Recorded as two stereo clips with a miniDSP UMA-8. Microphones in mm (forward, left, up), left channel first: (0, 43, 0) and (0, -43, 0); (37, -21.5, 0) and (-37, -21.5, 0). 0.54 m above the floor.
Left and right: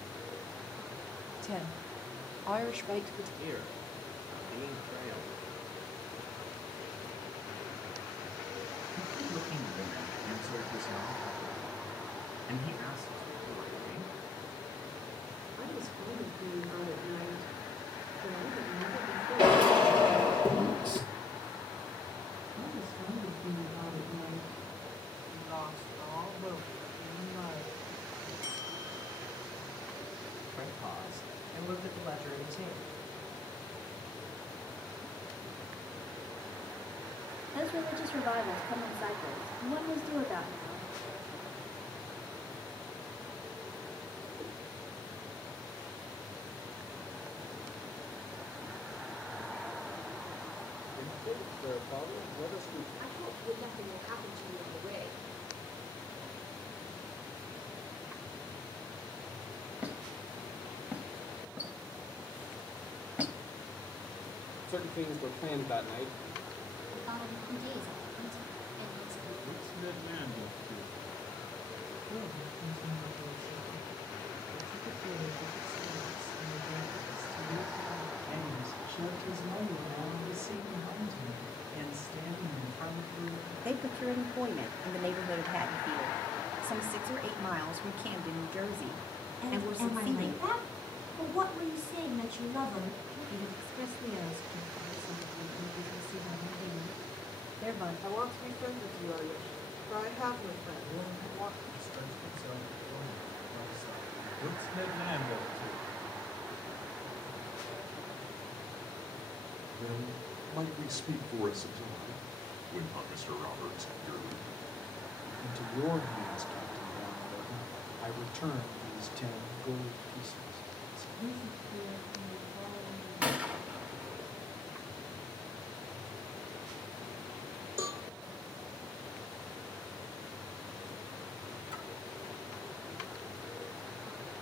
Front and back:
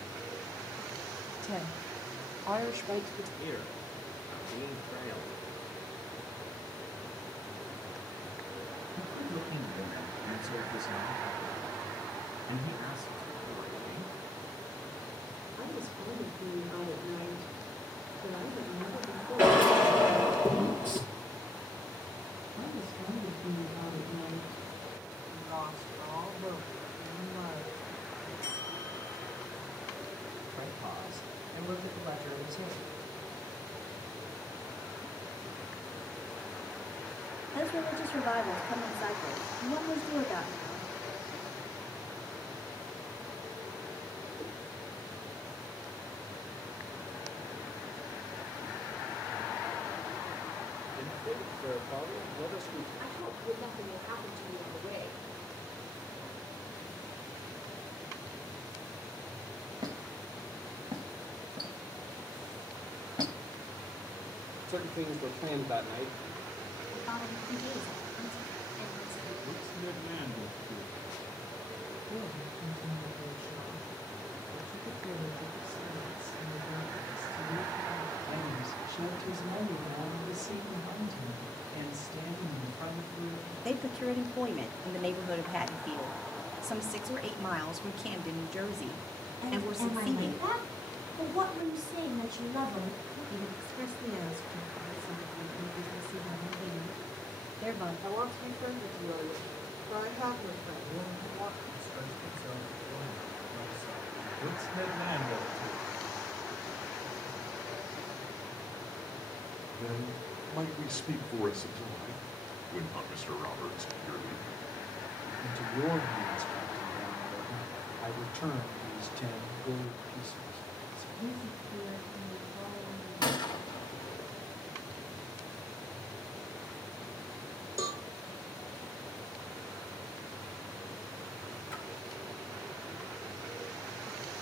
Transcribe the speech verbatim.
ten. Irish White Here. Dean Crayon. A good-looking woman answered his knock, and he asked politely, I was fond of being out at night, but I have never before. I was fond of being out at night, and lost all hope in life. Frank paused and looked at the ledger in his hand. As religious revivals come in cycles, what must do about it? Sir, Father, let us do. I hope that nothing will happen to you on the way. Certain things were planned that night. Um, we did. What's that man up to? Well, he continued to shop. But he could feel the silence in the darkness to look out and shoved his money down the seat behind him and standing in front of the... They procured employment in the neighborhood of Haddonfield, some six or eight miles from Camden, New Jersey, and, and were succeeding. Like that? Well, what were you saying that you love him? He had expressly asked her for something in business he had in England. Thereby, I want to be friends with you, Irish, for I have no friends. Well, I want to strength myself for myself. What's Ned Land up to? Then, might we speak for us a time? Would not Mister Roberts hear me? Into your hands, Captain Brownlow, I return these ten gold pieces. It's easy here in the following.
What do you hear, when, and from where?
1.4 s a woman speaking: 20° left, 0.6 m; by 3.3 s 165° right, 1.1 m
3.4 s a man speaking: 50° right, 1.1 m
9.0 s a man speaking: 165° right, 3.5 m
15.6 s a woman speaking: 120° right, 5 m
19.4 s a drill: 120° right, 4 m
22.6 s a woman speaking: 130° right, 4.5 m
25.3 s a woman speaking: 155° right, 1.7 m
28.4 s a bell: 55° right, 1.6 m
30.6 s a man speaking: 160° right, 3 m
37.5 s a woman speaking: 30° right, 0.9 m
44.4 s a cat meowing: 170° right, 2 m
51.0 s a man speaking: 90° left, 1.1 m
53.0 s a woman speaking: 120° right, 5 m
59.8 s a squeak: 160° right, 1.0 m
64.7 s a man speaking: 150° left, 1.0 m
66.9 s a woman speaking: 50° right, 2 m
69.4 s a man speaking: 125° right, 3.5 m
72.1 s a woman speaking: 120° right, 1.7 m
78.2 s a woman speaking: 140° right, 4 m
83.7 s a woman speaking: 105° right, 0.9 m
89.4 s a woman speaking: 155° right, 5 m
93.3 s a woman speaking: 135° right, 1.3 m
98.0 s a woman speaking: straight behind, 1.4 m
100.8 s a man speaking: 120° right, 5 m
104.4 s a man speaking: 145° right, 2.0 m
109.8 s a man speaking: 75° right, 1.3 m
115.4 s a man speaking: 35° left, 0.9 m
121.2 s a woman speaking: 125° right, 4 m
123.2 s a gunshot: 15° right, 0.5 m
127.8 s a cowbell: 145° right, 0.9 m
131.7 s a splash: 70° right, 2 m